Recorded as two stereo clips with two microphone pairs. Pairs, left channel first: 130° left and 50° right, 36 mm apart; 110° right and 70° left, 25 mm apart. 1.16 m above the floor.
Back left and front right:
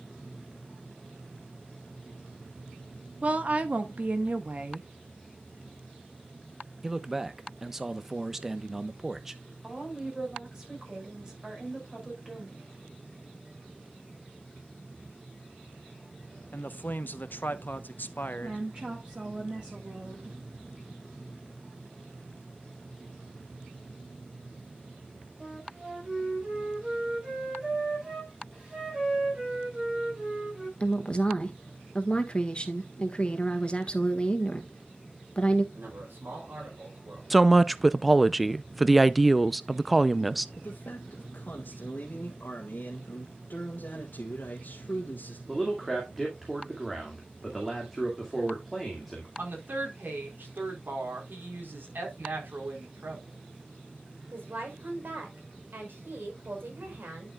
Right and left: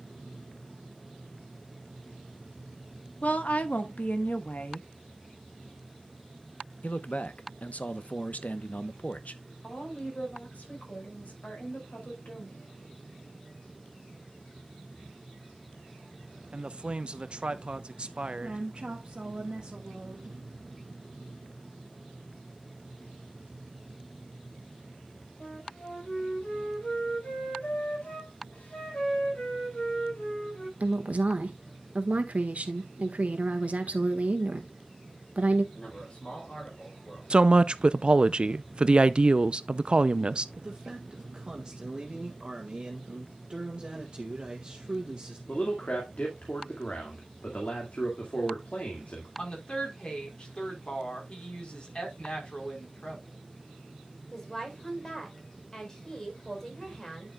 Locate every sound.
3.2 s a woman speaking: 100° right, 1.4 m
6.8 s a man speaking: 130° right, 1.0 m
9.6 s a woman speaking: 120° right, 5.5 m
16.5 s a man speaking: 110° left, 0.9 m
18.4 s a woman speaking: 5° left, 1.8 m
25.4 s a flute: 115° right, 6.5 m
30.8 s a woman speaking: 70° left, 1.5 m
35.7 s a man speaking: 65° right, 5.5 m
37.3 s a woman speaking: 35° left, 0.5 m
40.6 s a man speaking: 125° left, 1.7 m
45.5 s a man speaking: 135° right, 2 m
49.4 s a woman speaking: 65° right, 4.5 m
54.3 s a woman speaking: 50° right, 4.5 m